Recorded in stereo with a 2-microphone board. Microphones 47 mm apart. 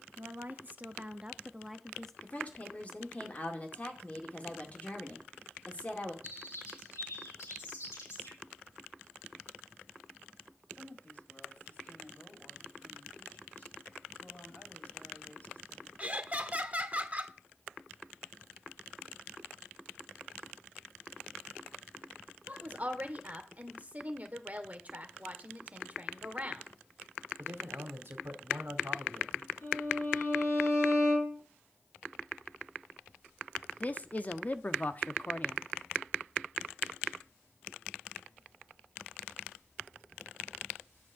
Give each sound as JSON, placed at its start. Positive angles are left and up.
{"t": 0.2, "sound": "a woman speaking", "side_deg": -50, "distance_m": 1.2}
{"t": 2.2, "sound": "a woman speaking", "side_deg": 30, "distance_m": 2.0}
{"t": 6.2, "sound": "a bird", "side_deg": 75, "distance_m": 5.0}
{"t": 10.7, "sound": "a woman speaking", "side_deg": 35, "distance_m": 3.5}
{"t": 16.0, "sound": "laughter", "side_deg": -30, "distance_m": 1.4}
{"t": 22.5, "sound": "a woman speaking", "side_deg": -35, "distance_m": 1.7}
{"t": 27.4, "sound": "a man speaking", "side_deg": -55, "distance_m": 2.5}
{"t": 29.6, "sound": "a violin", "side_deg": 75, "distance_m": 6.0}
{"t": 33.8, "sound": "a man speaking", "side_deg": 35, "distance_m": 0.8}